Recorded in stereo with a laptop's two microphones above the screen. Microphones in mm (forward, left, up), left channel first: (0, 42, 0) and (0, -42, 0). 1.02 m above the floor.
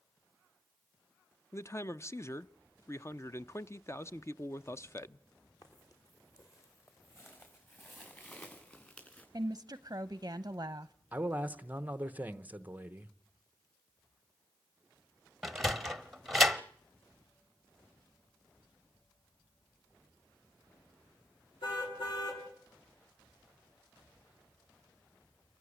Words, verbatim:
In the time of Caesar, three hundred twenty thousand people were thus fed. And Mister Crow began to laugh. "I will ask none other thing," said the lady.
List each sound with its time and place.
1.5 s a man speaking: 35° left (ahead or behind), 0.6 m
5.6 s footsteps: 45° left (ahead or behind), 3.5 m; by 9.2 s 25° left (ahead or behind), 7 m
9.3 s a woman speaking: 35° right (ahead or behind), 0.6 m
11.1 s a man speaking: 20° right (ahead or behind), 0.9 m
15.4 s a sliding door: centre (ahead or behind), 1.0 m
21.6 s a car horn: 70° left (ahead or behind), 6.5 m